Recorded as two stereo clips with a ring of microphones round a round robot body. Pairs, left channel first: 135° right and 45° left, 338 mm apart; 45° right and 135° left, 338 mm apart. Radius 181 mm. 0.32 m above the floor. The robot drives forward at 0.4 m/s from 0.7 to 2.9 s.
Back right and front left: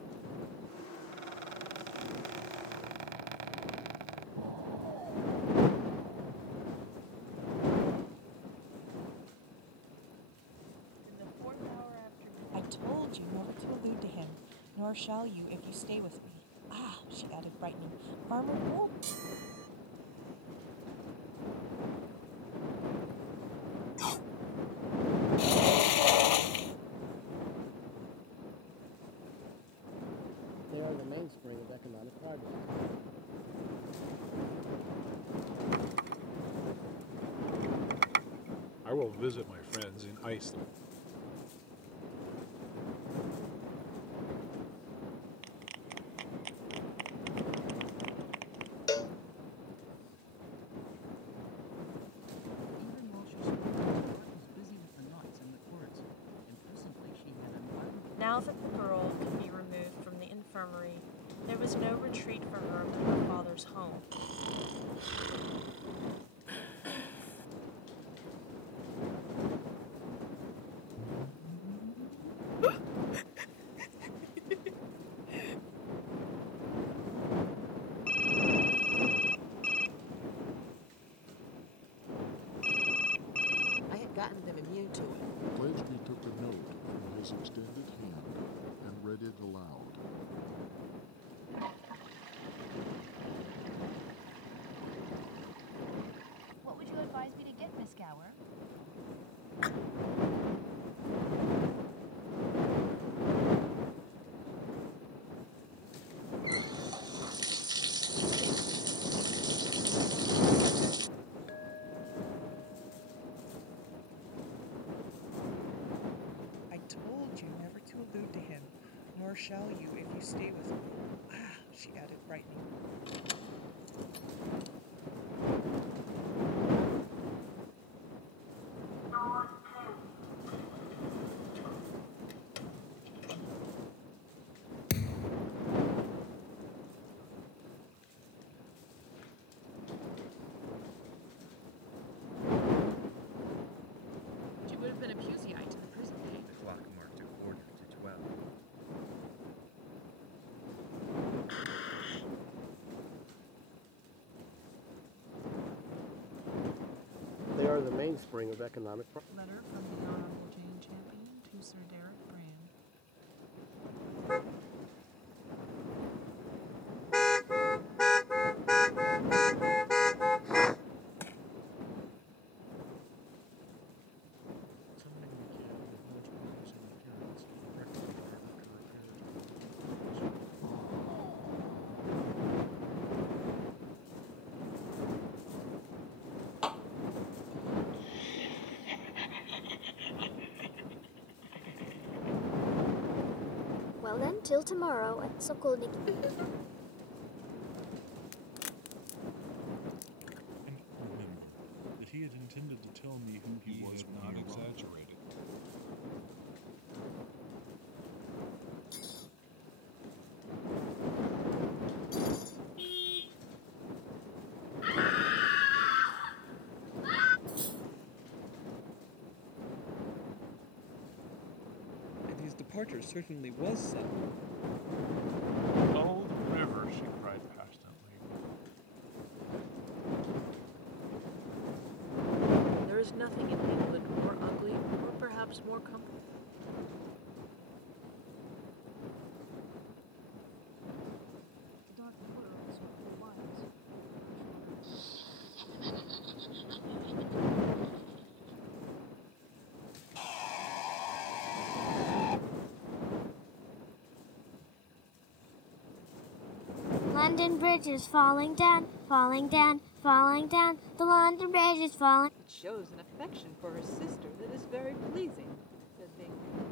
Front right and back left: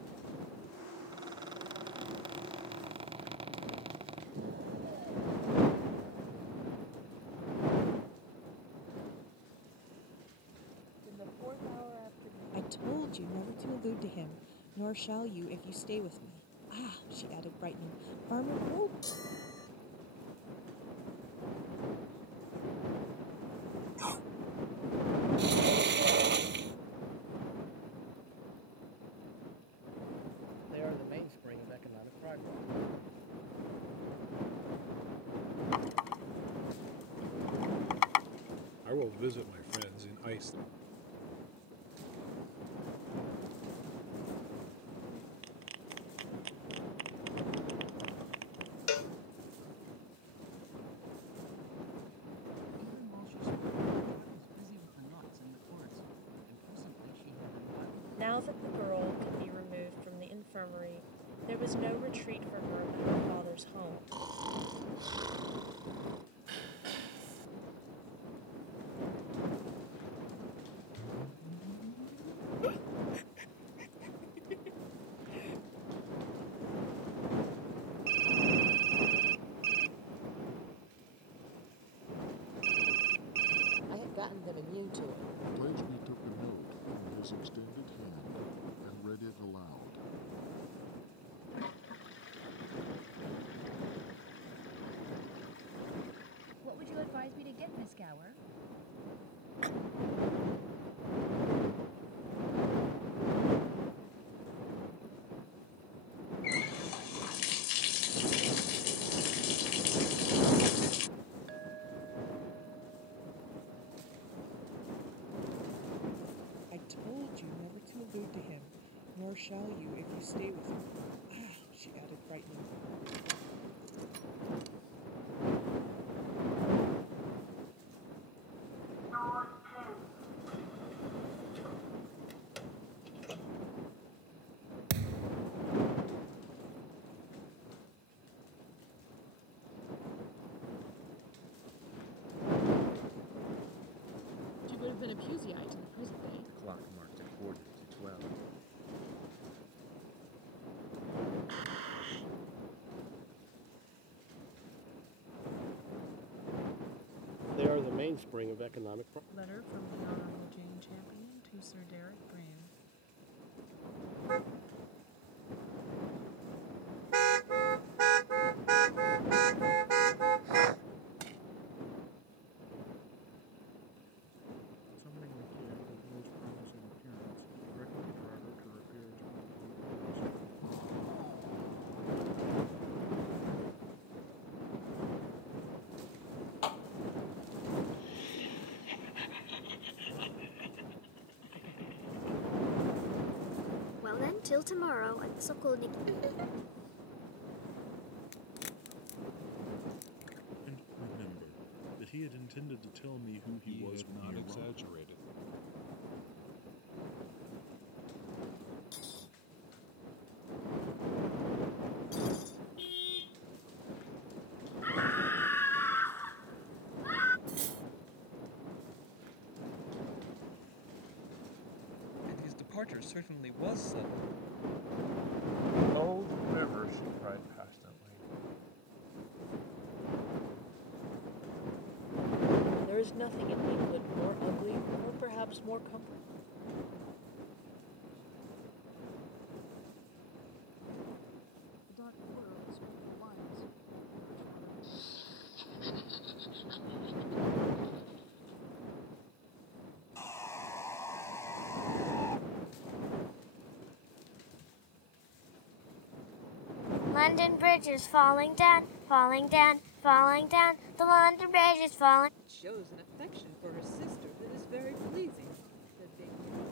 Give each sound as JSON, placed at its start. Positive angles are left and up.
{"t": 1.1, "sound": "a squeak", "azimuth_deg": 55}
{"t": 4.3, "sound": "an explosion", "azimuth_deg": 70}
{"t": 11.1, "sound": "a woman speaking", "azimuth_deg": 60}
{"t": 12.5, "sound": "a woman speaking", "azimuth_deg": 20}
{"t": 19.0, "sound": "a chime", "azimuth_deg": 30}
{"t": 24.0, "sound": "tape being pulled", "azimuth_deg": -140}
{"t": 25.4, "sound": "a sliding door", "azimuth_deg": -165}
{"t": 30.7, "sound": "a man speaking", "azimuth_deg": 125}
{"t": 35.7, "sound": "a running tap", "azimuth_deg": -15}
{"t": 38.9, "sound": "a man speaking", "azimuth_deg": 140}
{"t": 45.4, "sound": "a clap", "azimuth_deg": 80}
{"t": 48.9, "sound": "a cowbell", "azimuth_deg": -60}
{"t": 52.8, "sound": "a woman speaking", "azimuth_deg": 175}
{"t": 58.2, "sound": "a woman speaking", "azimuth_deg": -160}
{"t": 64.1, "sound": "snoring", "azimuth_deg": 65}
{"t": 66.5, "sound": "throat clearing", "azimuth_deg": 140}
{"t": 71.0, "sound": "a whoosh", "azimuth_deg": -95}
{"t": 72.6, "sound": "a giggle", "azimuth_deg": -115}
{"t": 78.1, "sound": "typing on a keyboard", "azimuth_deg": 140}
{"t": 83.9, "sound": "a woman speaking", "azimuth_deg": -150}
{"t": 85.6, "sound": "a man speaking", "azimuth_deg": -90}
{"t": 91.5, "sound": "a toilet flushing", "azimuth_deg": 15}
{"t": 96.6, "sound": "a woman speaking", "azimuth_deg": 75}
{"t": 99.6, "sound": "a splash", "azimuth_deg": -155}
{"t": 106.4, "sound": "a running tap", "azimuth_deg": -35}
{"t": 111.5, "sound": "a clink", "azimuth_deg": 160}
{"t": 116.7, "sound": "a woman speaking", "azimuth_deg": -150}
{"t": 123.1, "sound": "keys jangling", "azimuth_deg": 150}
{"t": 129.1, "sound": "a sliding door", "azimuth_deg": -135}
{"t": 134.9, "sound": "a thud", "azimuth_deg": 160}
{"t": 144.7, "sound": "a woman speaking", "azimuth_deg": 30}
{"t": 146.5, "sound": "a man speaking", "azimuth_deg": 55}
{"t": 151.5, "sound": "a gunshot", "azimuth_deg": 165}
{"t": 157.6, "sound": "a man speaking", "azimuth_deg": 110}
{"t": 159.3, "sound": "a woman speaking", "azimuth_deg": 5}
{"t": 164.3, "sound": "a car horn", "azimuth_deg": 135}
{"t": 171.2, "sound": "crushing", "azimuth_deg": 140}
{"t": 175.0, "sound": "a man speaking", "azimuth_deg": 40}
{"t": 180.6, "sound": "an explosion", "azimuth_deg": -90}
{"t": 186.6, "sound": "dishes clattering", "azimuth_deg": -45}
{"t": 187.9, "sound": "laughter", "azimuth_deg": -95}
{"t": 194.0, "sound": "a woman speaking", "azimuth_deg": -65}
{"t": 196.1, "sound": "laughter", "azimuth_deg": 170}
{"t": 198.3, "sound": "a crack", "azimuth_deg": -95}
{"t": 200.7, "sound": "a man speaking", "azimuth_deg": 5}
{"t": 203.7, "sound": "a man speaking", "azimuth_deg": 5}
{"t": 208.9, "sound": "cutlery clinking", "azimuth_deg": -70}
{"t": 212.8, "sound": "a car horn", "azimuth_deg": -80}
{"t": 214.8, "sound": "a scream", "azimuth_deg": -130}
{"t": 217.5, "sound": "cutlery clinking", "azimuth_deg": 120}
{"t": 222.3, "sound": "a man speaking", "azimuth_deg": -65}
{"t": 225.9, "sound": "a man speaking", "azimuth_deg": 55}
{"t": 232.9, "sound": "a woman speaking", "azimuth_deg": 15}
{"t": 241.9, "sound": "a woman speaking", "azimuth_deg": 0}
{"t": 244.8, "sound": "laughter", "azimuth_deg": 5}
{"t": 250.2, "sound": "sawing", "azimuth_deg": -130}
{"t": 257.1, "sound": "singing", "azimuth_deg": -55}
{"t": 262.4, "sound": "a woman speaking", "azimuth_deg": 130}